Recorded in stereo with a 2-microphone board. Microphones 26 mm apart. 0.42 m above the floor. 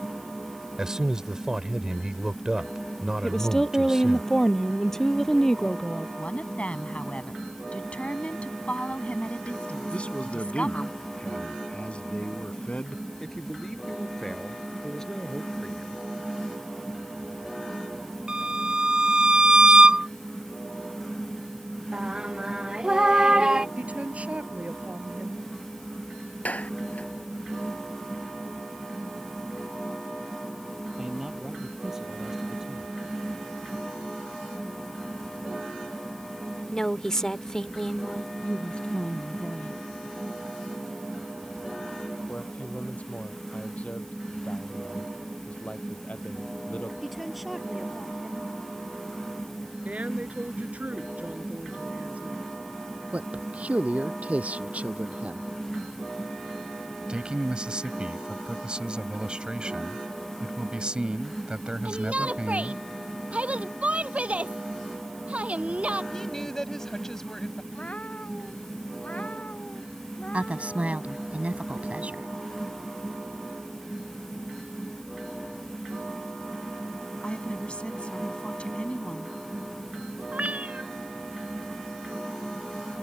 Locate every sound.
0.8 s a man speaking: 25° right (ahead or behind)
3.2 s a woman speaking: 15° left (ahead or behind)
6.2 s a woman speaking: 55° left (ahead or behind)
9.9 s a man speaking: 50° left (ahead or behind)
13.2 s a man speaking: 15° left (ahead or behind)
18.3 s a violin: 35° right (ahead or behind)
21.9 s singing: 30° right (ahead or behind)
23.8 s a woman speaking: 60° right (ahead or behind)
26.4 s a clap: 70° left (ahead or behind)
31.0 s a man speaking: 20° right (ahead or behind)
36.7 s a woman speaking: 20° left (ahead or behind)
38.4 s a woman speaking: 45° left (ahead or behind)
42.3 s a man speaking: 60° left (ahead or behind)
47.0 s a woman speaking: 5° right (ahead or behind)
49.9 s a woman speaking: 65° right (ahead or behind)
53.1 s a man speaking: 60° right (ahead or behind)
57.1 s a man speaking: 40° right (ahead or behind)
61.9 s a shout: 55° right (ahead or behind)
66.1 s a woman speaking: 20° left (ahead or behind)
67.7 s a cat meowing: 55° left (ahead or behind)
70.3 s a woman speaking: 60° right (ahead or behind)
77.2 s a woman speaking: 45° left (ahead or behind)
80.3 s a cat meowing: 75° right (ahead or behind)